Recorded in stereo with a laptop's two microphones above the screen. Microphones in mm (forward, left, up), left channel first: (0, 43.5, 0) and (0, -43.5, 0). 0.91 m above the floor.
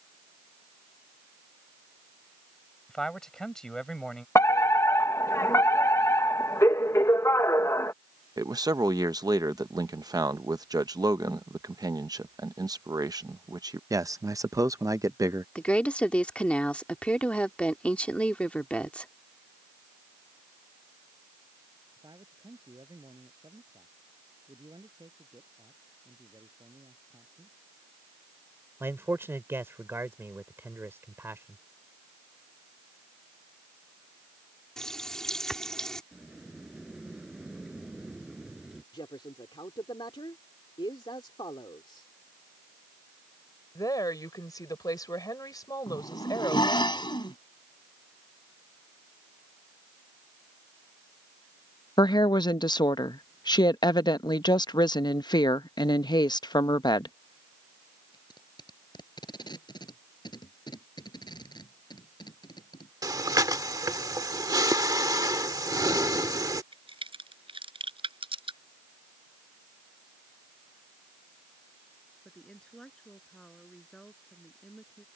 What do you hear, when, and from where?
2.9 s a man speaking: 5° left (ahead or behind)
4.3 s a fire alarm: 35° left (ahead or behind)
8.4 s a man speaking: 45° right (ahead or behind)
13.9 s a man speaking: 40° right (ahead or behind)
15.6 s a woman speaking: 15° left (ahead or behind)
22.0 s a man speaking: 55° right (ahead or behind)
28.8 s a man speaking: 30° right (ahead or behind)
34.8 s a running tap: 5° left (ahead or behind)
36.1 s a sliding door: 5° right (ahead or behind)
38.9 s a man speaking: 65° left (ahead or behind)
43.8 s a woman speaking: 45° left (ahead or behind)
45.9 s a zipper: 60° left (ahead or behind)
52.0 s a woman speaking: 55° left (ahead or behind)
58.1 s tape being pulled: 55° left (ahead or behind)
63.0 s breathing: 45° right (ahead or behind)
66.7 s a crack: 85° right
72.2 s a woman speaking: 10° left (ahead or behind)